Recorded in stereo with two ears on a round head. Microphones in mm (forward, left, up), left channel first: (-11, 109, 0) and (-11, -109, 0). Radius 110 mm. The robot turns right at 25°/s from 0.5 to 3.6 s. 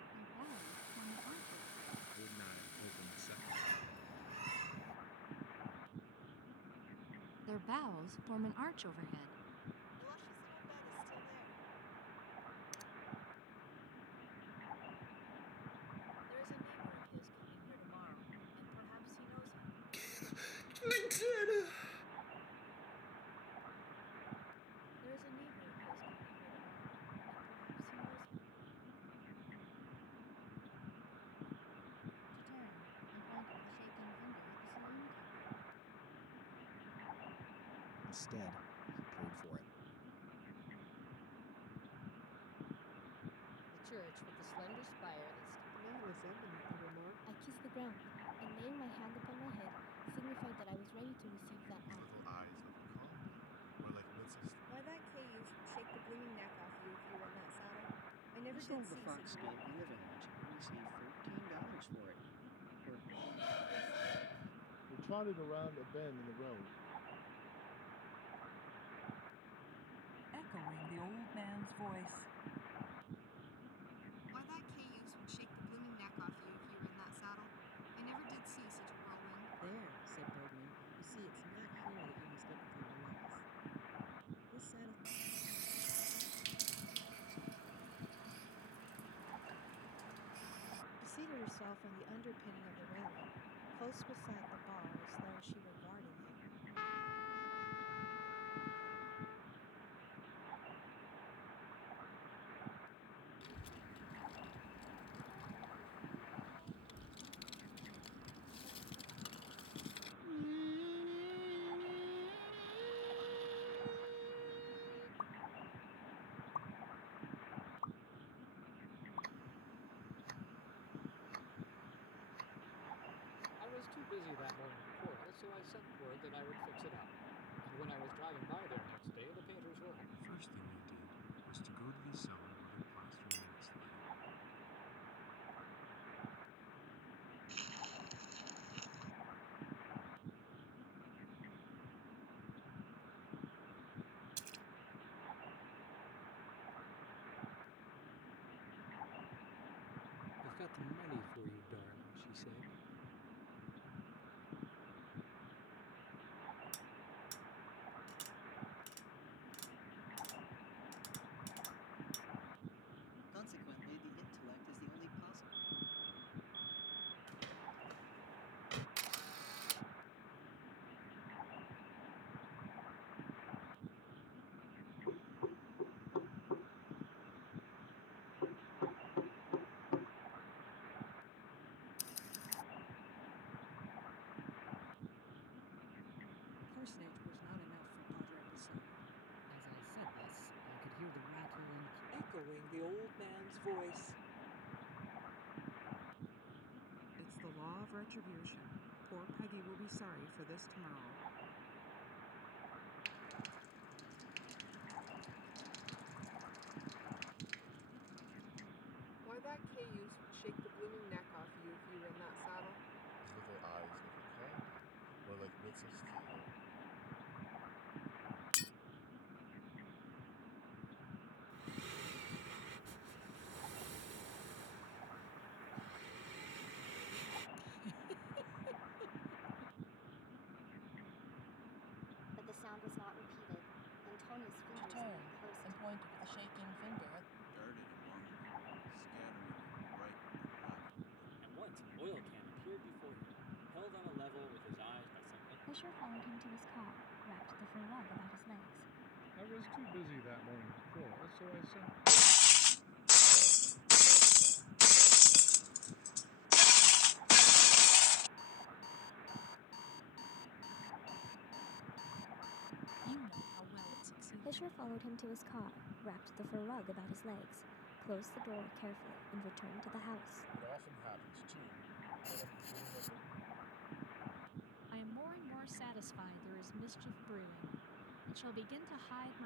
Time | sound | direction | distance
0.1 | a woman speaking | 105° right | ?
2.1 | a man speaking | 45° left | ?
3.5 | a bird | 30° right (ahead or behind) | ?
7.5 | a woman speaking | 60° right (ahead or behind) | ?
10.0 | a woman speaking | 85° left | ?
12.7 | a finger snap | centre (ahead or behind) | ?
16.3 | a woman speaking | 65° left (ahead or behind) | ?
19.9 | a sneeze | centre (ahead or behind) | ?
25.0 | a woman speaking | 35° left (ahead or behind) | ?
32.3 | a woman speaking | 90° left | ?
38.1 | a man speaking | 15° left (ahead or behind) | ?
43.7 | a woman speaking | 15° left (ahead or behind) | ?
45.7 | a woman speaking | 40° right (ahead or behind) | ?
47.3 | a woman speaking | 20° left (ahead or behind) | ?
51.9 | a man speaking | 85° right | ?
54.7 | a woman speaking | 10° right (ahead or behind) | ?
58.5 | a man speaking | 55° right (ahead or behind) | ?
63.1 | a shout | 50° left (ahead or behind) | ?
64.9 | a man speaking | 25° left (ahead or behind) | ?
70.3 | a woman speaking | 10° right (ahead or behind) | ?
74.3 | a woman speaking | 70° left (ahead or behind) | ?
79.6 | a woman speaking | 35° right (ahead or behind) | ?
85.0 | a running tap | 60° right (ahead or behind) | ?
91.0 | a woman speaking | 25° left (ahead or behind) | ?
96.8 | a trumpet | 70° left (ahead or behind) | ?
103.4 | a child speaking | 20° left (ahead or behind) | ?
110.2 | singing | 55° right (ahead or behind) | ?
115.2 | a pop | 45° left (ahead or behind) | ?
119.2 | ticking | 40° right (ahead or behind) | ?
123.6 | a man speaking | 25° left (ahead or behind) | ?
130.1 | a man speaking | 80° left | ?
133.3 | breaking glass | 25° right (ahead or behind) | ?
137.5 | crumpling | 25° right (ahead or behind) | ?
144.4 | a splash | 75° right (ahead or behind) | ?
150.4 | a man speaking | 45° left (ahead or behind) | ?
156.7 | cutlery clinking | 50° right (ahead or behind) | ?
163.3 | a man speaking | 50° left (ahead or behind) | ?
165.5 | a fire alarm | 40° right (ahead or behind) | ?
167.3 | a door slam | 55° right (ahead or behind) | ?
169.0 | a camera shutter | 70° right (ahead or behind) | ?
175.1 | knocking | 55° left (ahead or behind) | ?
182.0 | scissors | 30° left (ahead or behind) | ?
186.6 | a man speaking | 40° right (ahead or behind) | ?
189.5 | a man speaking | 70° right (ahead or behind) | ?
192.1 | a woman speaking | 30° right (ahead or behind) | ?
197.2 | a woman speaking | 10° right (ahead or behind) | ?
203.1 | frying | 40° right (ahead or behind) | ?
209.2 | a woman speaking | 5° left (ahead or behind) | ?
213.2 | a man speaking | 25° right (ahead or behind) | ?
218.5 | breaking glass | 60° left (ahead or behind) | ?
221.5 | breathing | 50° right (ahead or behind) | ?
227.6 | a giggle | 40° left (ahead or behind) | ?
232.4 | a woman speaking | 5° right (ahead or behind) | ?
234.8 | a woman speaking | 20° right (ahead or behind) | ?
237.4 | a man speaking | 70° left (ahead or behind) | ?
241.4 | a man speaking | 35° right (ahead or behind) | ?
245.7 | a woman speaking | 5° right (ahead or behind) | ?
249.4 | a man speaking | 5° left (ahead or behind) | ?
252.1 | breaking glass | 75° left (ahead or behind) | ?
258.4 | an alarm clock | 45° left (ahead or behind) | ?
263.0 | a woman speaking | 50° left (ahead or behind) | ?
264.4 | a woman speaking | 15° left (ahead or behind) | ?
270.6 | a man speaking | 25° right (ahead or behind) | ?
272.2 | writing | 25° left (ahead or behind) | ?
274.9 | a woman speaking | 55° right (ahead or behind) | ?